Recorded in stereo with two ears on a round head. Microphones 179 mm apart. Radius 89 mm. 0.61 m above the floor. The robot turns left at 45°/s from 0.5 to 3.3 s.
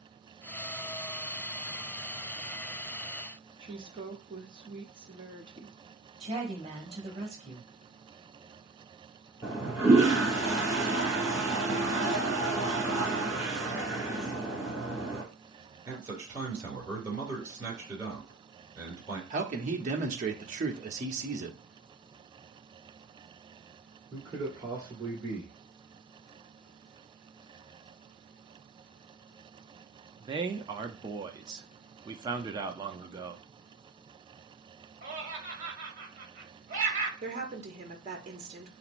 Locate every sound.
3.6 s a woman speaking: 25° right (ahead or behind), 1.0 m
6.2 s a woman speaking: 35° right (ahead or behind), 3 m
9.4 s a toilet flushing: 10° right (ahead or behind), 2 m
15.9 s a man speaking: 20° right (ahead or behind), 3 m
19.3 s a man speaking: 40° right (ahead or behind), 1.0 m
24.1 s a man speaking: 20° right (ahead or behind), 1.8 m
30.2 s a man speaking: 20° right (ahead or behind), 0.5 m
35.0 s laughter: 45° right (ahead or behind), 2 m
37.2 s a woman speaking: 35° right (ahead or behind), 0.9 m